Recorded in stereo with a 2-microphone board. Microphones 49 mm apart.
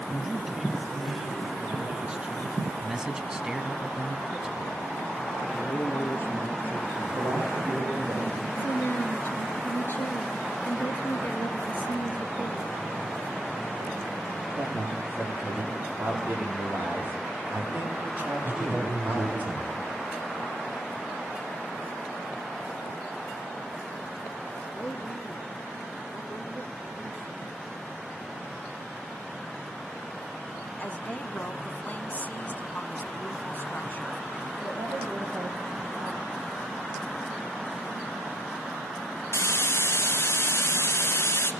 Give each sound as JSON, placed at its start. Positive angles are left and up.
{"t": 0.1, "sound": "a man speaking", "side_deg": 0, "distance_m": 4.0}
{"t": 2.8, "sound": "a man speaking", "side_deg": -15, "distance_m": 1.6}
{"t": 5.5, "sound": "a man speaking", "side_deg": 40, "distance_m": 2.0}
{"t": 7.2, "sound": "a man speaking", "side_deg": -75, "distance_m": 9.5}
{"t": 8.6, "sound": "a woman speaking", "side_deg": 40, "distance_m": 3.5}
{"t": 14.6, "sound": "a man speaking", "side_deg": -40, "distance_m": 7.5}
{"t": 18.4, "sound": "a man speaking", "side_deg": -10, "distance_m": 6.0}
{"t": 24.7, "sound": "a woman speaking", "side_deg": 25, "distance_m": 2.5}
{"t": 30.8, "sound": "a woman speaking", "side_deg": 35, "distance_m": 1.6}
{"t": 34.6, "sound": "a woman speaking", "side_deg": -50, "distance_m": 8.0}
{"t": 39.3, "sound": "frying", "side_deg": 60, "distance_m": 2.5}